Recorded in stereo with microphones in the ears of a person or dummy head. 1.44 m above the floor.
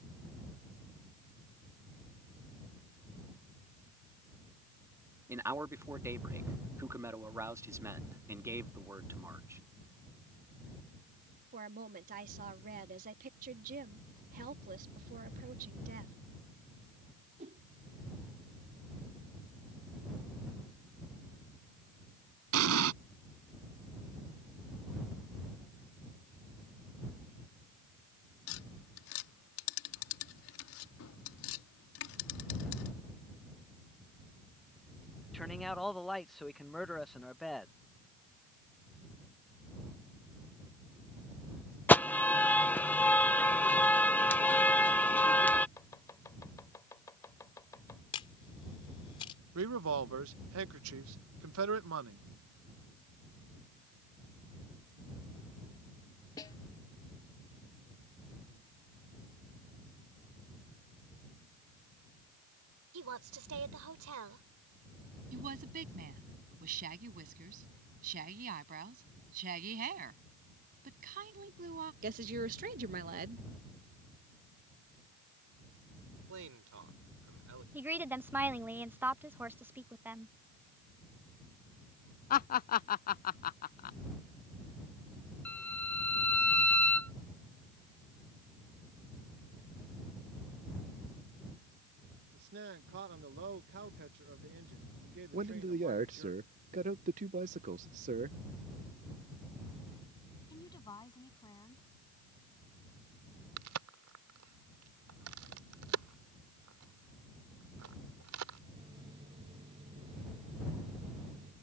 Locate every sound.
5.3 s a man speaking: 10° right (ahead or behind)
11.5 s a woman speaking: 45° right (ahead or behind)
17.4 s a whoosh: 35° right (ahead or behind)
22.5 s an explosion: 75° right (ahead or behind)
28.5 s tapping: 70° left (ahead or behind)
35.3 s a man speaking: 5° left (ahead or behind)
41.9 s an alarm: 10° left (ahead or behind)
45.8 s chopping: 15° left (ahead or behind)
48.1 s a camera shutter: 25° left (ahead or behind)
49.5 s a man speaking: 70° right (ahead or behind)
56.4 s a snare drum: 20° left (ahead or behind)
62.9 s a woman speaking: 80° right
65.3 s a woman speaking: 45° right (ahead or behind)
72.0 s a woman speaking: 45° right (ahead or behind)
76.3 s a man speaking: 65° right (ahead or behind)
77.7 s a woman speaking: 5° right (ahead or behind)
82.3 s laughter: 45° left (ahead or behind)
85.5 s a violin: 10° left (ahead or behind)
92.3 s a man speaking: 55° right (ahead or behind)
95.3 s a man speaking: 40° right (ahead or behind)
100.5 s a woman speaking: 25° left (ahead or behind)
103.6 s a crack: 75° right (ahead or behind)
108.8 s footsteps: 25° right (ahead or behind); by 111.5 s 40° right (ahead or behind)